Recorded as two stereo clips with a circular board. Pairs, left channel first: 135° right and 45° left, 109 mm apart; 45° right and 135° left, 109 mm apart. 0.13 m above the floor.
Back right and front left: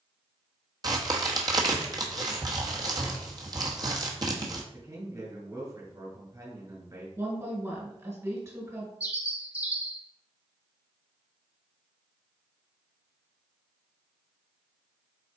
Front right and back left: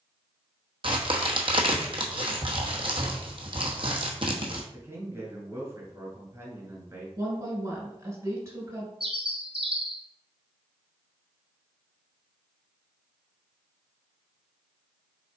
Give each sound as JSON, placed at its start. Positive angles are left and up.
{"t": 0.8, "sound": "a crack", "azimuth_deg": 100, "distance_m": 0.9}
{"t": 4.7, "sound": "a man speaking", "azimuth_deg": 85, "distance_m": 1.8}
{"t": 7.2, "sound": "a woman speaking", "azimuth_deg": 95, "distance_m": 2.0}
{"t": 9.0, "sound": "a bird", "azimuth_deg": 120, "distance_m": 0.7}